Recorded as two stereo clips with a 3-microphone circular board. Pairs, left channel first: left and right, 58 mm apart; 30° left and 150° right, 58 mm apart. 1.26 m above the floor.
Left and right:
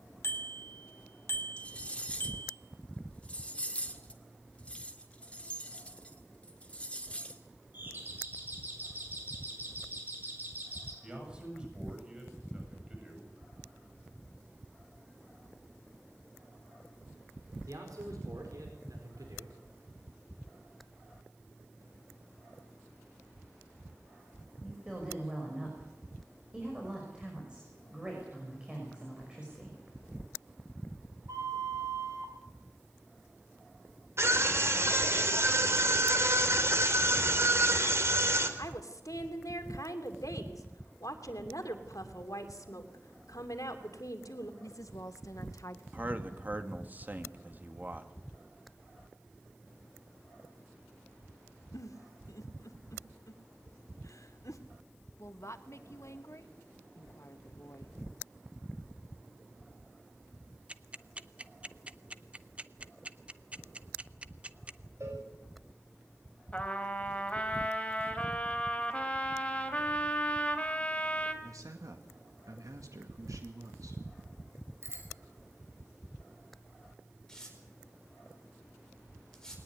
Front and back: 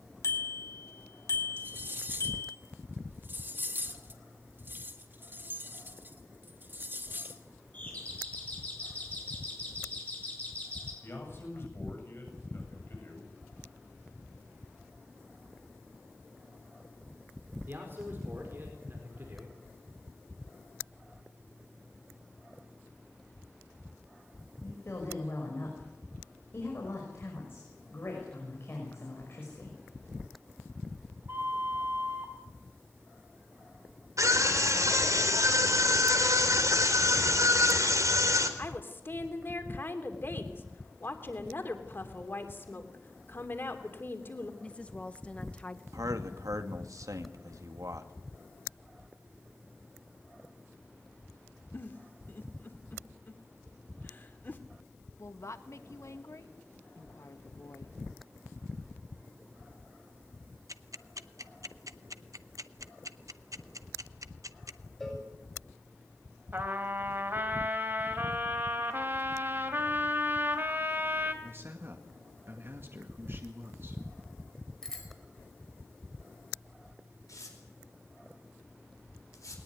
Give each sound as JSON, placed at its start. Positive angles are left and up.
{"t": 0.2, "sound": "a bicycle bell", "azimuth_deg": 50, "distance_m": 2.5}
{"t": 1.6, "sound": "cutlery clinking", "azimuth_deg": 160, "distance_m": 2.0}
{"t": 7.7, "sound": "a doorbell", "azimuth_deg": -35, "distance_m": 6.0}
{"t": 11.0, "sound": "a man speaking", "azimuth_deg": -15, "distance_m": 7.0}
{"t": 17.7, "sound": "a man speaking", "azimuth_deg": -100, "distance_m": 5.0}
{"t": 24.6, "sound": "a woman speaking", "azimuth_deg": -15, "distance_m": 5.5}
{"t": 31.3, "sound": "a flute", "azimuth_deg": -100, "distance_m": 5.0}
{"t": 34.2, "sound": "a scream", "azimuth_deg": -130, "distance_m": 4.0}
{"t": 38.6, "sound": "a woman speaking", "azimuth_deg": 80, "distance_m": 3.0}
{"t": 44.6, "sound": "a woman speaking", "azimuth_deg": 100, "distance_m": 1.3}
{"t": 45.9, "sound": "a man speaking", "azimuth_deg": -145, "distance_m": 2.0}
{"t": 51.7, "sound": "a giggle", "azimuth_deg": 80, "distance_m": 1.9}
{"t": 55.2, "sound": "a woman speaking", "azimuth_deg": 60, "distance_m": 1.8}
{"t": 60.7, "sound": "ticking", "azimuth_deg": -155, "distance_m": 0.7}
{"t": 65.0, "sound": "a cowbell", "azimuth_deg": -50, "distance_m": 6.5}
{"t": 66.5, "sound": "a trumpet", "azimuth_deg": 160, "distance_m": 2.5}
{"t": 71.4, "sound": "a man speaking", "azimuth_deg": -105, "distance_m": 1.8}
{"t": 74.8, "sound": "a bicycle bell", "azimuth_deg": -50, "distance_m": 4.5}
{"t": 77.3, "sound": "tearing paper", "azimuth_deg": 15, "distance_m": 5.0}